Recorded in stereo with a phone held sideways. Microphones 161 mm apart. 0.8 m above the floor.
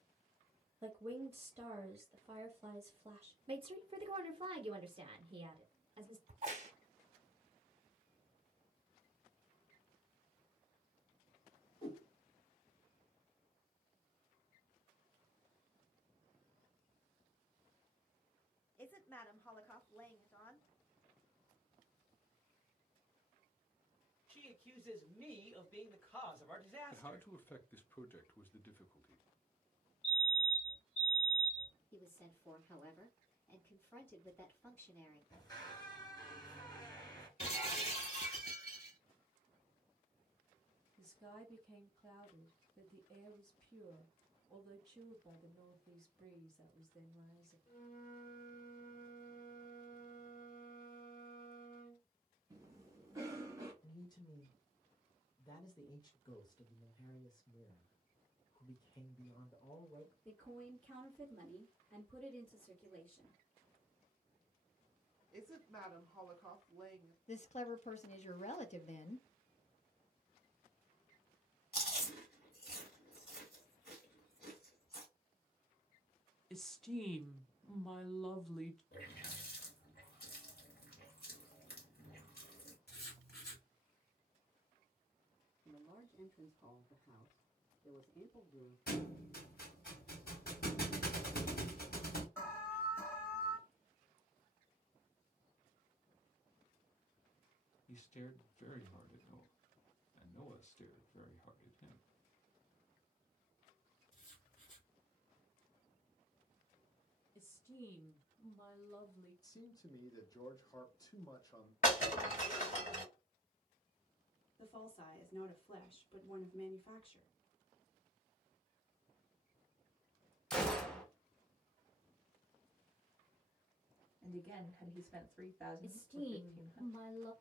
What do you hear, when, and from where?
0.8 s a woman speaking: 15° right (ahead or behind), 0.7 m
3.5 s a woman speaking: 35° right (ahead or behind), 0.6 m
6.3 s a crack: 50° right (ahead or behind), 0.6 m
11.8 s a whoosh: 30° left (ahead or behind), 1.1 m
18.8 s a woman speaking: 10° left (ahead or behind), 0.6 m
24.3 s a man speaking: 10° left (ahead or behind), 1.9 m
26.9 s a man speaking: 10° left (ahead or behind), 0.5 m
30.0 s a fire alarm: 40° left (ahead or behind), 1.9 m
31.9 s a woman speaking: 10° left (ahead or behind), 1.5 m
35.3 s a squeak: 25° left (ahead or behind), 1.0 m
37.4 s breaking glass: 45° left (ahead or behind), 2 m
41.0 s a woman speaking: 5° left (ahead or behind), 1.4 m
47.7 s a flute: 55° left (ahead or behind), 1.0 m
52.5 s a cough: 20° right (ahead or behind), 0.9 m
53.8 s a man speaking: 25° left (ahead or behind), 0.7 m
60.2 s a woman speaking: 5° left (ahead or behind), 1.9 m
65.3 s a woman speaking: centre (ahead or behind), 1.4 m
67.3 s a woman speaking: 45° left (ahead or behind), 0.5 m
71.7 s chewing: 75° left (ahead or behind), 1.3 m
76.5 s a woman speaking: centre (ahead or behind), 0.5 m
78.9 s a running tap: 70° left (ahead or behind), 1.2 m
82.9 s writing: 85° left, 1.2 m
85.7 s a man speaking: 20° left (ahead or behind), 1.5 m
88.9 s a thud: 70° left (ahead or behind), 1.1 m
92.4 s an alarm: 15° left (ahead or behind), 1.3 m
97.9 s a man speaking: 45° left (ahead or behind), 0.7 m
104.1 s writing: 50° left (ahead or behind), 1.9 m
107.3 s a woman speaking: 15° left (ahead or behind), 1.4 m
109.4 s a man speaking: 25° left (ahead or behind), 0.7 m
111.8 s breaking glass: 50° left (ahead or behind), 2 m
114.6 s a woman speaking: 35° left (ahead or behind), 1.6 m
120.5 s a gunshot: 5° left (ahead or behind), 0.7 m
124.2 s a woman speaking: 10° left (ahead or behind), 2 m
125.8 s a woman speaking: 15° left (ahead or behind), 0.6 m